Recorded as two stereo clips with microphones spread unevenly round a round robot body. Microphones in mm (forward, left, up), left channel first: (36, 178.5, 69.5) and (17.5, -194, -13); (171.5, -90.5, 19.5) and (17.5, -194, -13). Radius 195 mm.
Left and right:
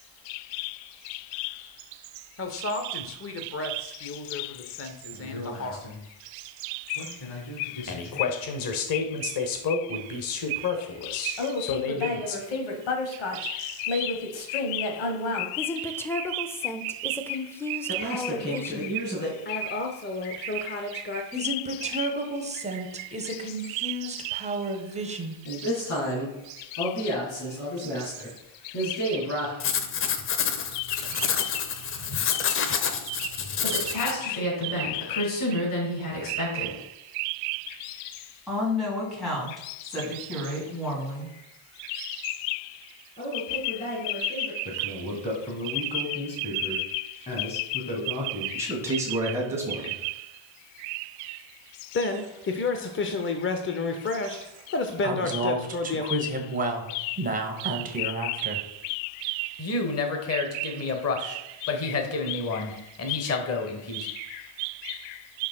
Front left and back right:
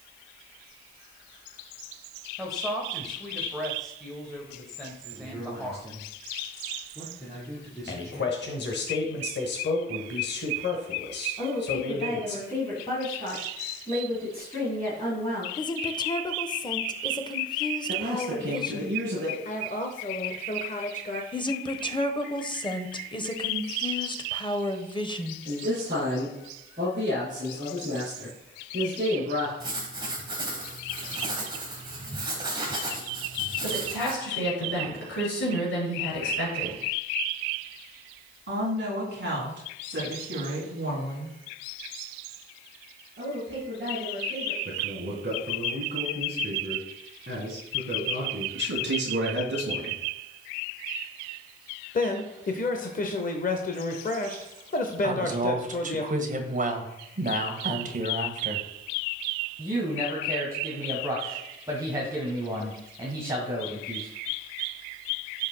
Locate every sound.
2.4 s a woman speaking: 135° left, 1.2 m
5.1 s a man speaking: 120° left, 5 m
7.9 s a man speaking: 55° left, 1.6 m
11.4 s a woman speaking: 110° left, 2.5 m
15.6 s a woman speaking: 20° right, 0.9 m
17.9 s a man speaking: 155° left, 5.5 m
19.4 s a woman speaking: 25° left, 1.0 m
21.3 s a woman speaking: 35° right, 1.5 m
25.4 s a man speaking: 140° left, 5 m
29.6 s writing: 150° left, 0.8 m
33.6 s a woman speaking: 50° left, 5 m
38.5 s a woman speaking: straight behind, 3.5 m
43.2 s a woman speaking: 160° left, 5 m
44.6 s a man speaking: 165° left, 3 m
48.5 s a man speaking: 170° right, 2.5 m
52.0 s a man speaking: 30° left, 0.9 m
55.0 s a woman speaking: 140° right, 1.6 m
59.6 s a man speaking: 145° left, 1.5 m